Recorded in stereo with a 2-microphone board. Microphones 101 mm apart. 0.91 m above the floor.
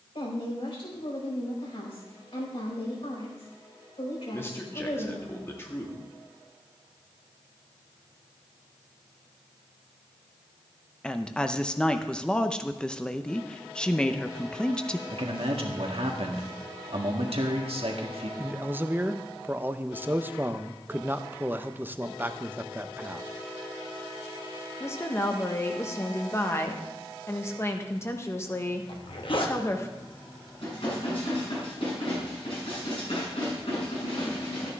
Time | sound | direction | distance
0.1 | a woman speaking | 70° left (ahead or behind) | 5 m
4.3 | a man speaking | 25° left (ahead or behind) | 1.9 m
11.0 | a woman speaking | 10° left (ahead or behind) | 0.6 m
15.1 | a man speaking | 70° right (ahead or behind) | 1.6 m
18.4 | a man speaking | 20° right (ahead or behind) | 0.6 m
24.8 | a woman speaking | 25° left (ahead or behind) | 1.1 m
28.9 | a zipper | 55° left (ahead or behind) | 1.2 m
30.6 | dishes clattering | 65° left (ahead or behind) | 7 m